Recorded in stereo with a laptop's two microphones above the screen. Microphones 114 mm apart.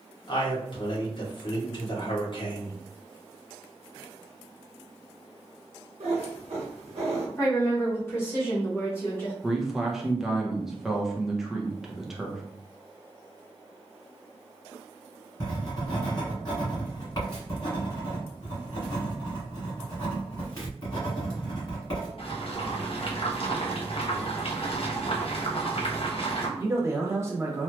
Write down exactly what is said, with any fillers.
I have played the flute to the hurricane. Pray remember with precision the words you have just... Three flashing diamonds fell from the tree to the turf. You know the outhouse in my garden?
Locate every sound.
0.3 s a man speaking: 45° left (ahead or behind), 0.9 m
6.0 s a cat meowing: 70° right (ahead or behind), 1.1 m
7.4 s a woman speaking: 20° left (ahead or behind), 1.1 m
9.4 s a man speaking: 5° right (ahead or behind), 0.5 m
15.4 s writing: 35° left (ahead or behind), 1.9 m
22.2 s boiling: 55° left (ahead or behind), 0.8 m
26.6 s a man speaking: 20° right (ahead or behind), 1.1 m